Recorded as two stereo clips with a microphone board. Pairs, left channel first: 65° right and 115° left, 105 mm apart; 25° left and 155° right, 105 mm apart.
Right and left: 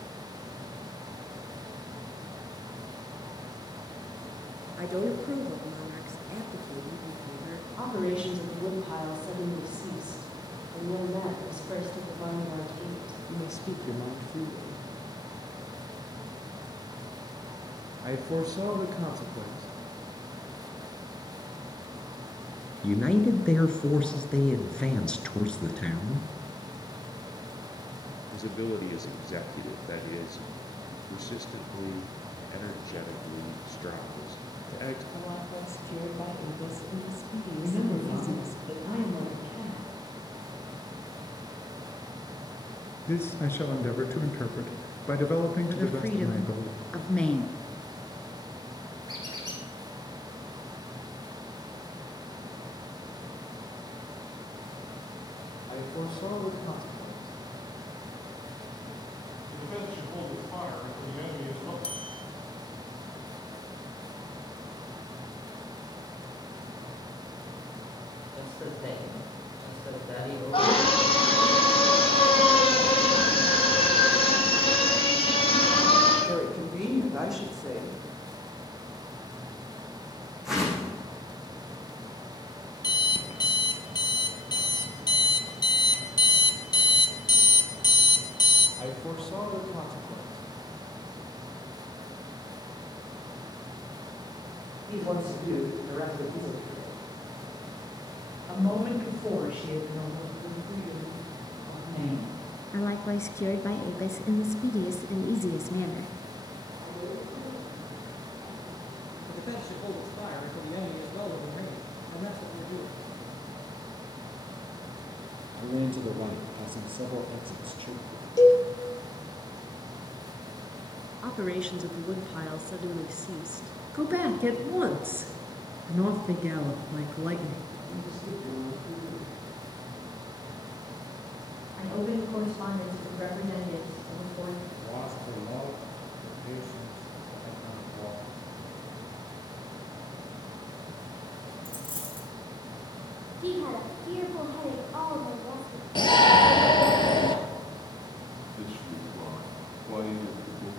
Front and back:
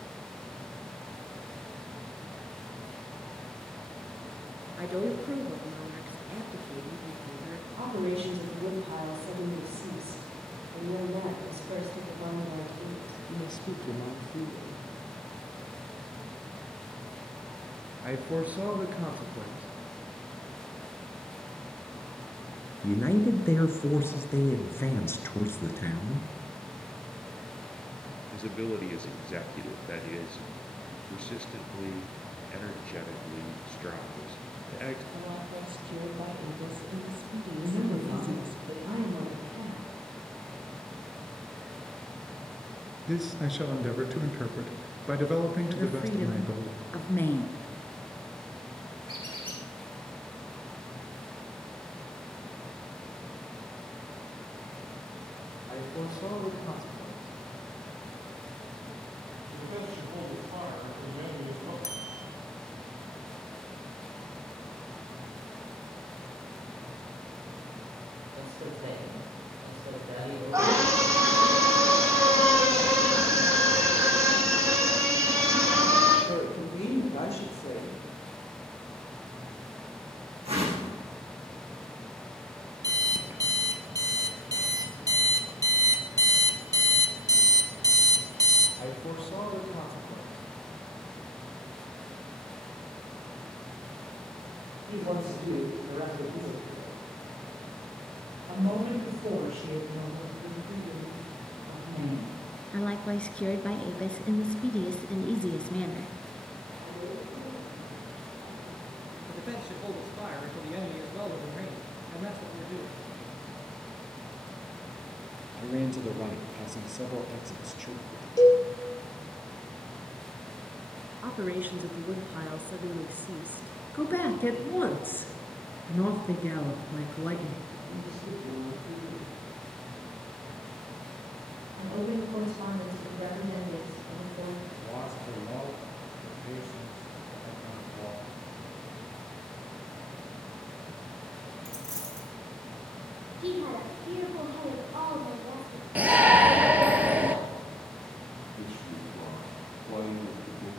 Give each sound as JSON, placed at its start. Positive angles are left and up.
{"t": 4.8, "sound": "a woman speaking", "azimuth_deg": 145, "distance_m": 1.6}
{"t": 7.8, "sound": "a woman speaking", "azimuth_deg": -170, "distance_m": 4.5}
{"t": 13.3, "sound": "a man speaking", "azimuth_deg": -15, "distance_m": 2.0}
{"t": 18.0, "sound": "a man speaking", "azimuth_deg": 135, "distance_m": 1.3}
{"t": 22.8, "sound": "a man speaking", "azimuth_deg": 0, "distance_m": 1.3}
{"t": 28.3, "sound": "a man speaking", "azimuth_deg": -50, "distance_m": 1.4}
{"t": 35.1, "sound": "a woman speaking", "azimuth_deg": -130, "distance_m": 2.5}
{"t": 37.6, "sound": "a man speaking", "azimuth_deg": -175, "distance_m": 3.0}
{"t": 43.1, "sound": "a man speaking", "azimuth_deg": -70, "distance_m": 1.7}
{"t": 45.7, "sound": "a woman speaking", "azimuth_deg": -5, "distance_m": 1.1}
{"t": 49.1, "sound": "a squeak", "azimuth_deg": 165, "distance_m": 6.0}
{"t": 55.7, "sound": "a man speaking", "azimuth_deg": -30, "distance_m": 5.0}
{"t": 59.5, "sound": "a man speaking", "azimuth_deg": -145, "distance_m": 8.5}
{"t": 61.8, "sound": "a bell", "azimuth_deg": -40, "distance_m": 1.8}
{"t": 68.3, "sound": "a man speaking", "azimuth_deg": -150, "distance_m": 9.0}
{"t": 70.5, "sound": "a scream", "azimuth_deg": -100, "distance_m": 4.0}
{"t": 76.3, "sound": "a woman speaking", "azimuth_deg": 25, "distance_m": 4.5}
{"t": 80.5, "sound": "a whoosh", "azimuth_deg": -160, "distance_m": 5.5}
{"t": 82.8, "sound": "an alarm clock", "azimuth_deg": -110, "distance_m": 1.5}
{"t": 88.8, "sound": "a man speaking", "azimuth_deg": 15, "distance_m": 3.5}
{"t": 94.9, "sound": "a man speaking", "azimuth_deg": -175, "distance_m": 8.5}
{"t": 98.5, "sound": "a woman speaking", "azimuth_deg": -170, "distance_m": 6.5}
{"t": 100.3, "sound": "a woman speaking", "azimuth_deg": -165, "distance_m": 4.0}
{"t": 102.7, "sound": "a woman speaking", "azimuth_deg": -45, "distance_m": 1.2}
{"t": 106.8, "sound": "a woman speaking", "azimuth_deg": 170, "distance_m": 10.0}
{"t": 109.3, "sound": "a man speaking", "azimuth_deg": -80, "distance_m": 1.8}
{"t": 115.6, "sound": "a man speaking", "azimuth_deg": 115, "distance_m": 2.0}
{"t": 118.4, "sound": "a cowbell", "azimuth_deg": -25, "distance_m": 3.0}
{"t": 121.2, "sound": "a woman speaking", "azimuth_deg": 175, "distance_m": 1.1}
{"t": 123.9, "sound": "a woman speaking", "azimuth_deg": 70, "distance_m": 1.6}
{"t": 127.9, "sound": "a man speaking", "azimuth_deg": -170, "distance_m": 9.5}
{"t": 131.8, "sound": "a woman speaking", "azimuth_deg": -170, "distance_m": 8.5}
{"t": 134.7, "sound": "a man speaking", "azimuth_deg": -25, "distance_m": 2.5}
{"t": 141.7, "sound": "a dropped coin", "azimuth_deg": 75, "distance_m": 3.5}
{"t": 143.4, "sound": "a woman speaking", "azimuth_deg": -175, "distance_m": 3.5}
{"t": 145.9, "sound": "a shout", "azimuth_deg": -85, "distance_m": 1.9}
{"t": 148.6, "sound": "a man speaking", "azimuth_deg": 35, "distance_m": 8.5}